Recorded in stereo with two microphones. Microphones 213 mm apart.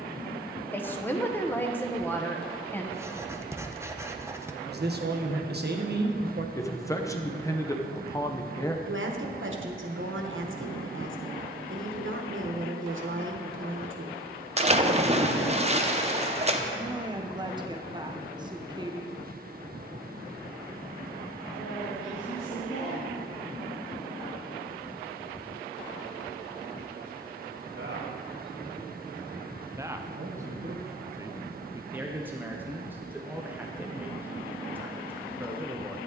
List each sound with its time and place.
0.7 s a woman speaking: 10° left (ahead or behind), 0.9 m
2.9 s writing: 10° right (ahead or behind), 0.5 m
4.7 s a man speaking: 50° right (ahead or behind), 1.0 m
6.5 s a man speaking: 15° left (ahead or behind), 0.9 m
8.8 s a woman speaking: 65° right (ahead or behind), 1.1 m
14.6 s a splash: 30° right (ahead or behind), 0.7 m
16.7 s a woman speaking: 20° right (ahead or behind), 0.9 m
21.6 s a woman speaking: 75° left (ahead or behind), 3 m
27.8 s a man speaking: 60° right (ahead or behind), 1.0 m
29.8 s a man speaking: 15° right (ahead or behind), 0.7 m
31.9 s a man speaking: 10° right (ahead or behind), 0.7 m